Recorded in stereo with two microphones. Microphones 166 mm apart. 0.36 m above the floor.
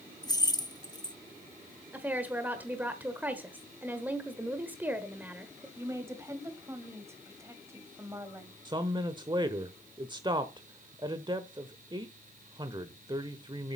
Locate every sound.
0.2 s keys jangling: 25° left (ahead or behind), 0.6 m
1.9 s a woman speaking: 10° right (ahead or behind), 1.2 m
5.8 s a woman speaking: 15° right (ahead or behind), 2 m
8.7 s a man speaking: 25° right (ahead or behind), 1.1 m